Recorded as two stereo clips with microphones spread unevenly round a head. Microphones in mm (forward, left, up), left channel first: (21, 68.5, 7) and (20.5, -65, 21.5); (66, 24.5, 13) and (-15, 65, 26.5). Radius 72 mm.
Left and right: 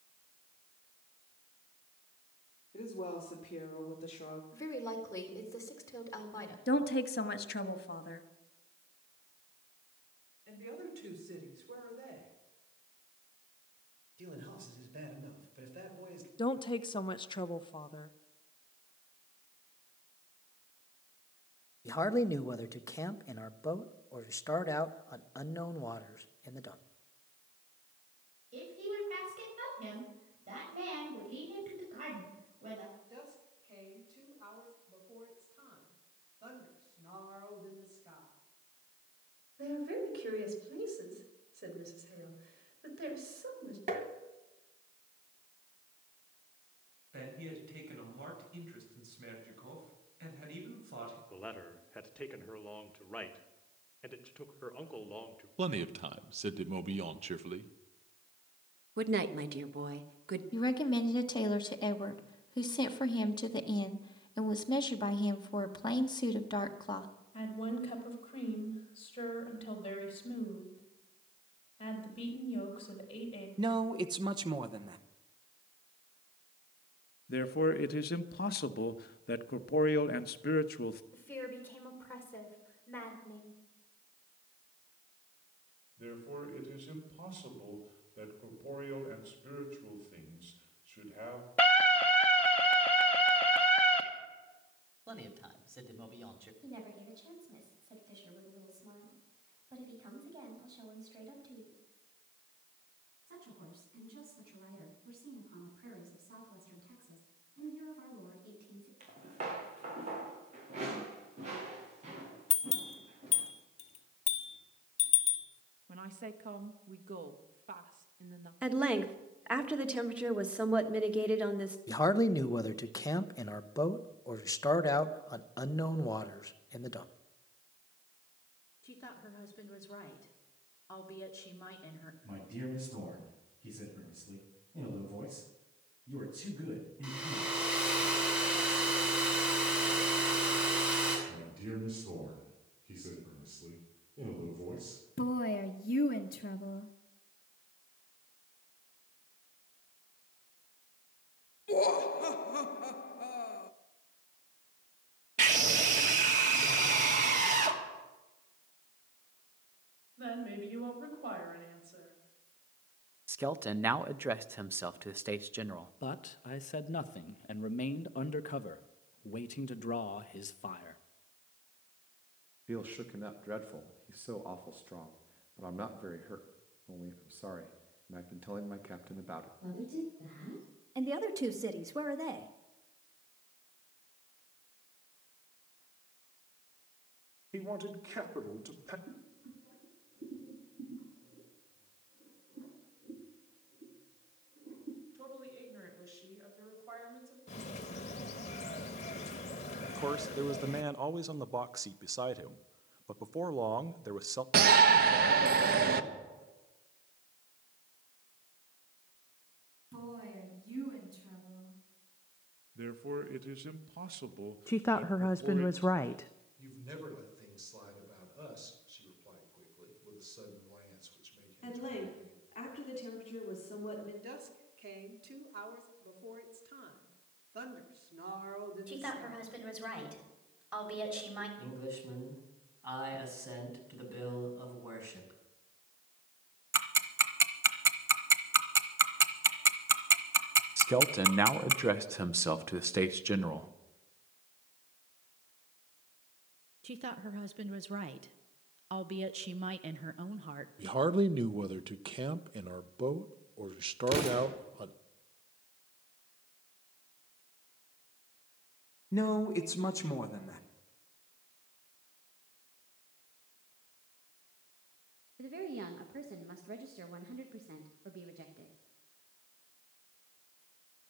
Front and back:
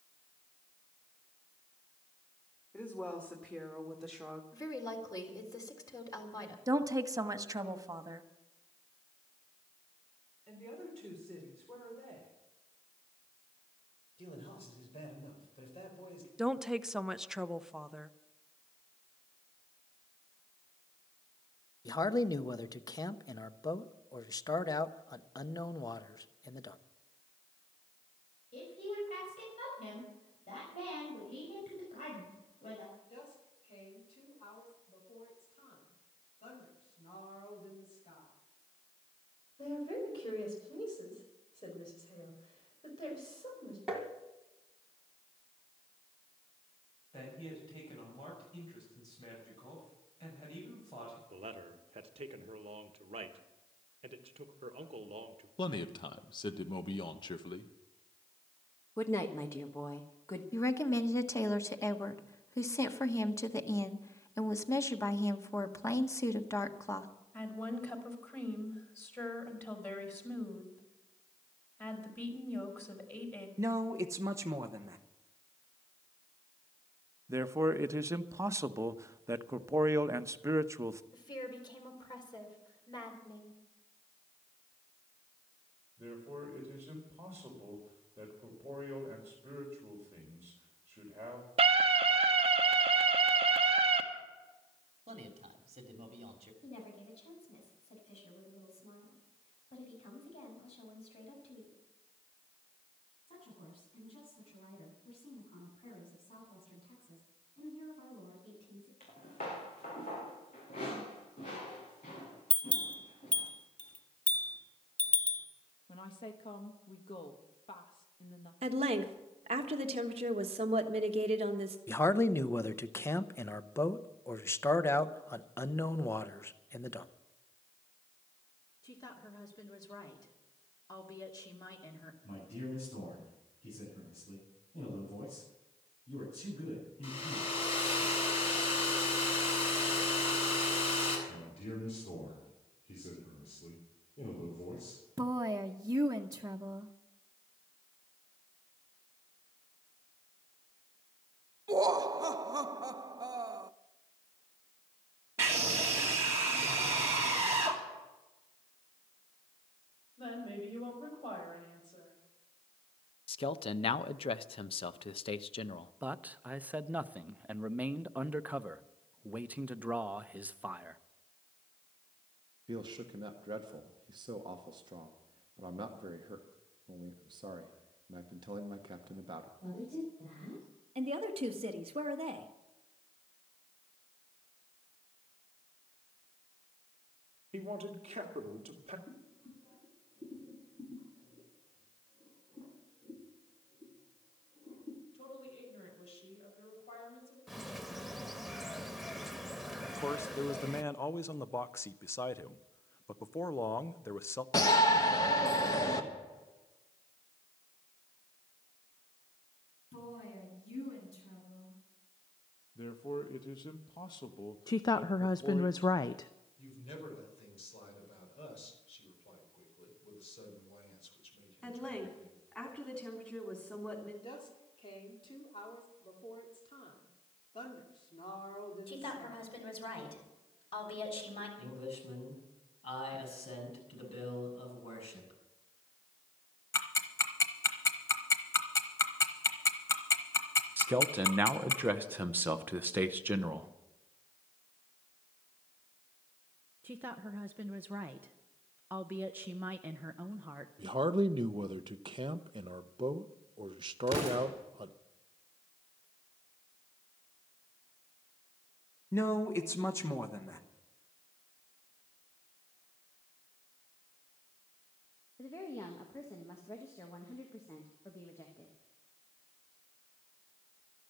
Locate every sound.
2.7 s a woman speaking: 45° left, 2.5 m; by 4.4 s 70° left, 1.4 m
4.5 s a woman speaking: 20° left, 3.5 m
6.7 s a woman speaking: 100° left, 1.2 m
10.5 s a woman speaking: 110° right, 3.5 m
14.2 s a man speaking: 70° right, 4.5 m
16.4 s a woman speaking: 65° left, 0.8 m
21.9 s a man speaking: 20° left, 0.9 m
28.5 s a woman speaking: 55° right, 6 m
33.1 s a woman speaking: 30° right, 5.5 m
39.6 s a woman speaking: 85° right, 4.5 m
43.9 s tapping: 125° right, 2.0 m
47.1 s a man speaking: 90° right, 7 m
51.3 s a man speaking: 170° left, 1.2 m
55.6 s a man speaking: 55° right, 0.9 m
59.0 s a woman speaking: 90° right, 1.2 m
60.5 s a woman speaking: 30° left, 1.4 m
67.3 s a woman speaking: 40° left, 4.5 m
73.6 s a man speaking: 145° right, 0.9 m
77.3 s a man speaking: 95° left, 0.8 m
81.1 s a woman speaking: 15° left, 4.5 m
86.0 s a man speaking: 135° right, 4 m
91.6 s a scream: 160° left, 0.9 m
95.1 s a man speaking: 165° right, 2.5 m
96.6 s a woman speaking: 30° right, 5.5 m
103.3 s a woman speaking: 80° right, 10 m
109.0 s footsteps: 55° right, 5 m; by 113.4 s 50° right, 11 m
112.5 s a bell: 50° left, 1.5 m
115.9 s a woman speaking: 65° right, 1.3 m
118.6 s a woman speaking: 175° right, 1.3 m
121.9 s a man speaking: 30° left, 0.9 m
128.8 s a woman speaking: 20° left, 2 m
132.2 s a man speaking: 35° right, 9 m
137.0 s a hair dryer: 10° right, 7 m
141.3 s a man speaking: 40° right, 4.5 m
145.2 s a woman speaking: 90° left, 0.9 m
151.7 s laughter: 105° left, 0.6 m
155.4 s a scream: 135° right, 2.5 m
160.2 s a woman speaking: 85° right, 5.5 m
163.3 s a man speaking: 15° right, 0.7 m
166.0 s a man speaking: 75° left, 0.7 m
172.7 s a man speaking: 170° right, 1.0 m
179.6 s a woman speaking: 80° right, 6 m
180.9 s a woman speaking: 160° right, 1.4 m
187.5 s a man speaking: 160° right, 1.8 m
189.1 s boiling: 90° right, 9.5 m
195.1 s a woman speaking: 20° right, 6.5 m
197.5 s a bird: 80° left, 0.9 m
199.8 s a man speaking: 35° right, 0.6 m
204.5 s a shout: 85° right, 1.2 m
209.9 s a woman speaking: 30° right, 10 m
212.8 s a man speaking: 80° right, 1.0 m
214.7 s a woman speaking: 20° left, 0.5 m
216.6 s a man speaking: 30° right, 5 m
221.6 s a woman speaking: 50° left, 3.5 m
224.2 s a woman speaking: 80° right, 2 m
228.9 s a woman speaking: 10° right, 6.5 m
231.6 s a man speaking: 20° right, 7 m
236.7 s ticking: 75° right, 0.9 m
240.8 s a man speaking: 150° right, 0.7 m
246.8 s a woman speaking: 130° right, 0.7 m
250.8 s a man speaking: 150° right, 0.6 m
254.1 s an explosion: 140° right, 3.5 m
259.1 s a man speaking: 30° left, 1.2 m
265.4 s a woman speaking: 90° right, 1.4 m